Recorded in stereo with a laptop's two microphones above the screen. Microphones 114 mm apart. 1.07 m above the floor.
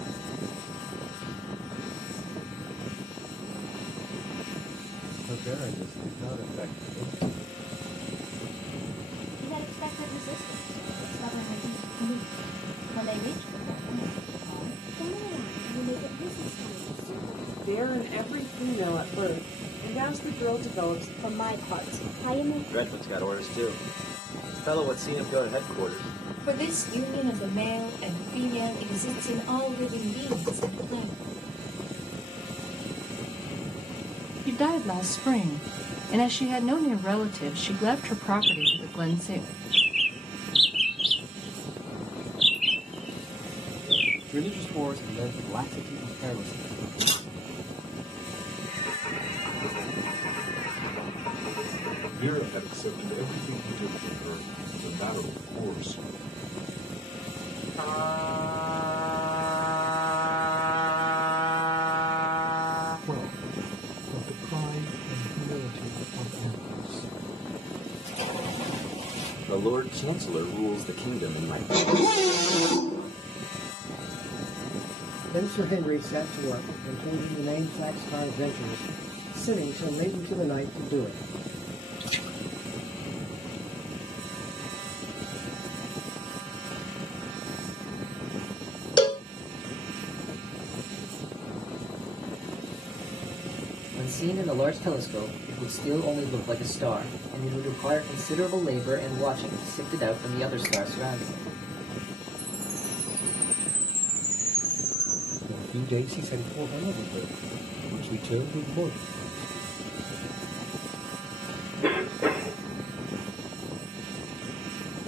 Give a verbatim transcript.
Asparagus did not affect the engine. He had expected resistance, but stubbornly moved. When they reached the point, the man will make it business time. They are in every female at birth, and as the girl develops, for my part, I am a... Redmond's got orders too. The fellow would see him go to headquarters. For this union of the male and female exists in all living beings at the plane. She died last spring, and as she had no near relatives, she left her property to the Glen Six. Religious wars have led to laxity and carelessness. Vera had accepted everything he did for her as a matter of course. Well, of the pride and humility of emperors. The Lord Chancellor rules the kingdom in my place. Then Sir Henry sat to work and changing the name Flaxcar Adventures, sitting till late into the night to do it. When seen in a large telescope, it would still only look like a star, and it would require considerable labor and watching to sift it out from the other stars surrounding it. In a few days he sent forth another bird, which returned with more.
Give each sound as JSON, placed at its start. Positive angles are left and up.
{"t": 5.3, "sound": "a man speaking", "side_deg": 5, "distance_m": 0.9}
{"t": 7.2, "sound": "knocking", "side_deg": 55, "distance_m": 0.6}
{"t": 9.4, "sound": "a woman speaking", "side_deg": 80, "distance_m": 1.6}
{"t": 15.0, "sound": "a woman speaking", "side_deg": 45, "distance_m": 1.2}
{"t": 17.7, "sound": "a woman speaking", "side_deg": 65, "distance_m": 1.3}
{"t": 21.2, "sound": "a woman speaking", "side_deg": 85, "distance_m": 1.6}
{"t": 22.7, "sound": "a man speaking", "side_deg": 35, "distance_m": 1.2}
{"t": 26.5, "sound": "a woman speaking", "side_deg": 75, "distance_m": 2.0}
{"t": 30.2, "sound": "tapping", "side_deg": -25, "distance_m": 1.6}
{"t": 34.5, "sound": "a woman speaking", "side_deg": 5, "distance_m": 0.6}
{"t": 38.4, "sound": "a bird", "side_deg": 0, "distance_m": 0.6}
{"t": 44.3, "sound": "a man speaking", "side_deg": -5, "distance_m": 0.7}
{"t": 47.0, "sound": "a camera shutter", "side_deg": 55, "distance_m": 2.0}
{"t": 48.7, "sound": "singing", "side_deg": 65, "distance_m": 1.9}
{"t": 52.2, "sound": "a man speaking", "side_deg": 60, "distance_m": 2.5}
{"t": 57.8, "sound": "a trumpet", "side_deg": 50, "distance_m": 1.6}
{"t": 63.1, "sound": "a man speaking", "side_deg": -50, "distance_m": 0.7}
{"t": 68.0, "sound": "a splash", "side_deg": 70, "distance_m": 1.6}
{"t": 69.4, "sound": "a man speaking", "side_deg": 50, "distance_m": 1.2}
{"t": 71.7, "sound": "a scream", "side_deg": 60, "distance_m": 1.5}
{"t": 75.3, "sound": "a man speaking", "side_deg": 70, "distance_m": 1.4}
{"t": 82.0, "sound": "a splash", "side_deg": 60, "distance_m": 3.0}
{"t": 89.0, "sound": "a cowbell", "side_deg": 45, "distance_m": 1.2}
{"t": 94.0, "sound": "a man speaking", "side_deg": -25, "distance_m": 1.4}
{"t": 100.6, "sound": "a finger snap", "side_deg": 10, "distance_m": 1.3}
{"t": 102.4, "sound": "a chime", "side_deg": 25, "distance_m": 1.7}
{"t": 105.5, "sound": "a man speaking", "side_deg": -60, "distance_m": 0.7}
{"t": 111.8, "sound": "a cough", "side_deg": -15, "distance_m": 1.4}